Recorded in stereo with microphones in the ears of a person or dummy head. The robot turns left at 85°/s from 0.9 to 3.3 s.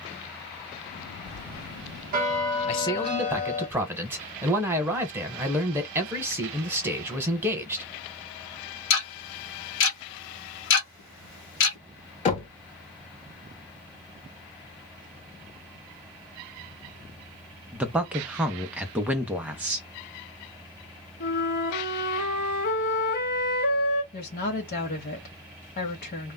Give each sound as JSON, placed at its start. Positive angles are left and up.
{"t": 1.3, "sound": "a bell", "azimuth_deg": -60, "distance_m": 1.1}
{"t": 2.7, "sound": "a man speaking", "azimuth_deg": 35, "distance_m": 0.9}
{"t": 8.9, "sound": "ticking", "side_deg": 60, "distance_m": 1.0}
{"t": 12.2, "sound": "knocking", "side_deg": 30, "distance_m": 0.7}
{"t": 17.7, "sound": "a man speaking", "side_deg": -5, "distance_m": 0.6}
{"t": 21.2, "sound": "a flute", "side_deg": 45, "distance_m": 1.1}
{"t": 24.1, "sound": "a woman speaking", "side_deg": 45, "distance_m": 1.0}